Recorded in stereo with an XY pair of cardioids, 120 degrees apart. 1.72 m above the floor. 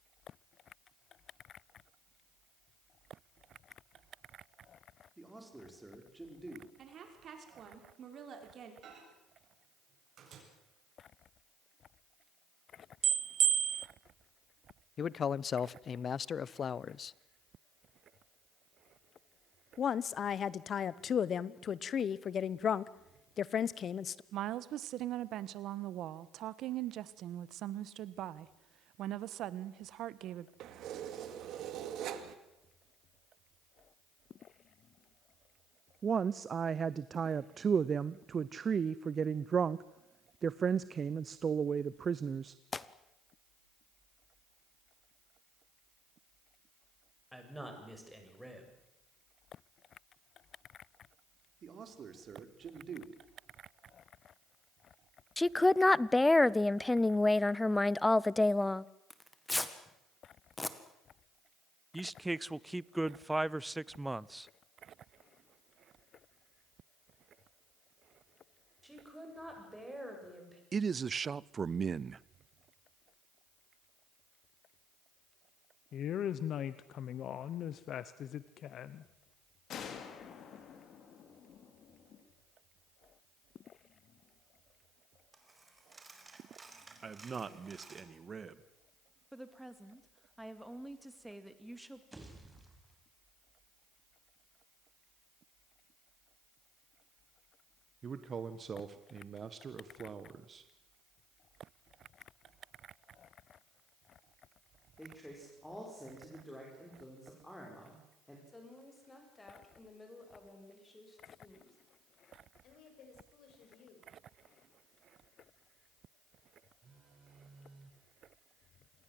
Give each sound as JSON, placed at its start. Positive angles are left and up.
{"t": 5.2, "sound": "a man speaking", "azimuth_deg": -10, "distance_m": 5.0}
{"t": 6.8, "sound": "a woman speaking", "azimuth_deg": -50, "distance_m": 5.5}
{"t": 8.8, "sound": "a microwave", "azimuth_deg": -55, "distance_m": 8.0}
{"t": 13.0, "sound": "a bell", "azimuth_deg": -50, "distance_m": 0.7}
{"t": 15.0, "sound": "a man speaking", "azimuth_deg": 40, "distance_m": 0.6}
{"t": 19.8, "sound": "a woman speaking", "azimuth_deg": 45, "distance_m": 1.0}
{"t": 24.3, "sound": "a woman speaking", "azimuth_deg": -65, "distance_m": 1.3}
{"t": 30.6, "sound": "keys jangling", "azimuth_deg": -65, "distance_m": 2.5}
{"t": 36.0, "sound": "a woman speaking", "azimuth_deg": -35, "distance_m": 0.7}
{"t": 42.7, "sound": "tearing paper", "azimuth_deg": 25, "distance_m": 0.9}
{"t": 47.3, "sound": "a man speaking", "azimuth_deg": 0, "distance_m": 6.5}
{"t": 51.6, "sound": "a man speaking", "azimuth_deg": -45, "distance_m": 3.5}
{"t": 55.4, "sound": "a woman speaking", "azimuth_deg": 15, "distance_m": 0.6}
{"t": 59.1, "sound": "tearing paper", "azimuth_deg": 15, "distance_m": 1.8}
{"t": 61.9, "sound": "a man speaking", "azimuth_deg": -5, "distance_m": 0.6}
{"t": 68.8, "sound": "a woman speaking", "azimuth_deg": -5, "distance_m": 8.0}
{"t": 70.7, "sound": "a man speaking", "azimuth_deg": -30, "distance_m": 0.6}
{"t": 75.9, "sound": "a woman speaking", "azimuth_deg": 55, "distance_m": 1.0}
{"t": 79.7, "sound": "a gunshot", "azimuth_deg": 60, "distance_m": 3.0}
{"t": 85.3, "sound": "a dropped coin", "azimuth_deg": -15, "distance_m": 4.5}
{"t": 87.0, "sound": "a man speaking", "azimuth_deg": -30, "distance_m": 1.6}
{"t": 89.3, "sound": "a woman speaking", "azimuth_deg": -5, "distance_m": 2.5}
{"t": 92.1, "sound": "a pop", "azimuth_deg": -10, "distance_m": 5.5}
{"t": 98.0, "sound": "a man speaking", "azimuth_deg": -35, "distance_m": 1.5}
{"t": 105.0, "sound": "a man speaking", "azimuth_deg": 10, "distance_m": 6.0}
{"t": 108.5, "sound": "a woman speaking", "azimuth_deg": 20, "distance_m": 7.5}
{"t": 112.6, "sound": "a woman speaking", "azimuth_deg": 60, "distance_m": 8.5}
{"t": 116.8, "sound": "a phone buzzing", "azimuth_deg": -30, "distance_m": 6.0}